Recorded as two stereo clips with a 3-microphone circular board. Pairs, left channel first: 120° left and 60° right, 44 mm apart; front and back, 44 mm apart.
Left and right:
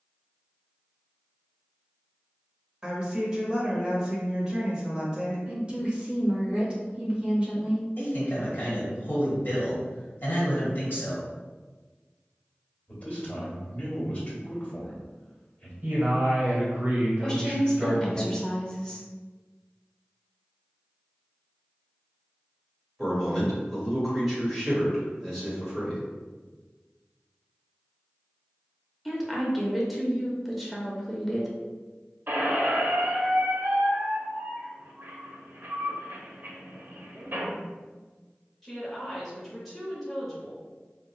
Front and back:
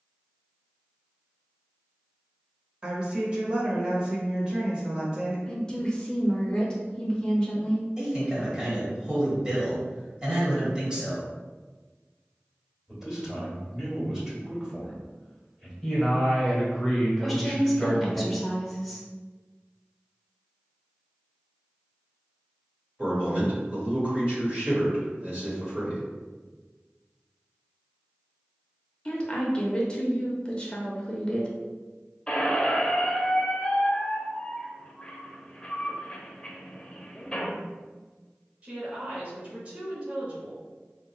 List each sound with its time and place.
2.8 s a woman speaking: 125° right, 1.0 m
5.5 s a woman speaking: 50° right, 1.0 m
8.0 s a man speaking: 115° left, 1.7 m
12.9 s a man speaking: 110° left, 1.8 m
15.8 s a man speaking: 70° right, 1.2 m
17.2 s a woman speaking: 90° left, 0.8 m
23.0 s a man speaking: 140° right, 1.7 m
29.1 s a woman speaking: 30° left, 0.8 m
32.3 s a squeak: 65° right, 0.5 m
38.6 s a woman speaking: 155° right, 1.1 m